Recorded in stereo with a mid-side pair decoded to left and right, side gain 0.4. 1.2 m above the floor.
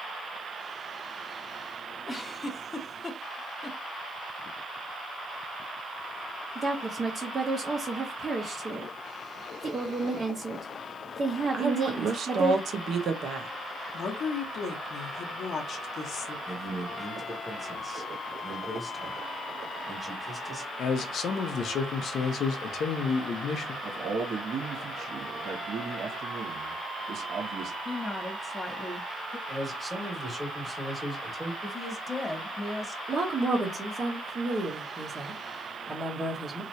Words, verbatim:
Doubtless my two brothers also have perished here. The old woman answered, They have I indeed. I want your stall to be the bat. Marguerite Blakeney had watched this. And he rebuked the princess and embraced her, and she kissed his hand. As some of the circumstances attending the ignition of all the gloomy features of that gloomy afternoon was obvious. He nodded slightly. As some of the circumstances attending... If he is dead, yes. Mark Morganson sounds familiar, he said. A member of his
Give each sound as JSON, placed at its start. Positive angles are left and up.
{"t": 2.1, "sound": "a giggle", "azimuth_deg": 30, "distance_m": 1.0}
{"t": 6.5, "sound": "a woman speaking", "azimuth_deg": -35, "distance_m": 1.1}
{"t": 11.5, "sound": "a woman speaking", "azimuth_deg": -60, "distance_m": 0.8}
{"t": 13.9, "sound": "a woman speaking", "azimuth_deg": 65, "distance_m": 1.0}
{"t": 16.5, "sound": "a man speaking", "azimuth_deg": -10, "distance_m": 1.7}
{"t": 20.8, "sound": "a man speaking", "azimuth_deg": 65, "distance_m": 0.8}
{"t": 23.8, "sound": "a man speaking", "azimuth_deg": -65, "distance_m": 1.5}
{"t": 27.9, "sound": "a woman speaking", "azimuth_deg": 20, "distance_m": 1.3}
{"t": 29.5, "sound": "a man speaking", "azimuth_deg": -15, "distance_m": 1.6}
{"t": 31.6, "sound": "a woman speaking", "azimuth_deg": 25, "distance_m": 1.2}
{"t": 33.1, "sound": "a woman speaking", "azimuth_deg": -40, "distance_m": 1.2}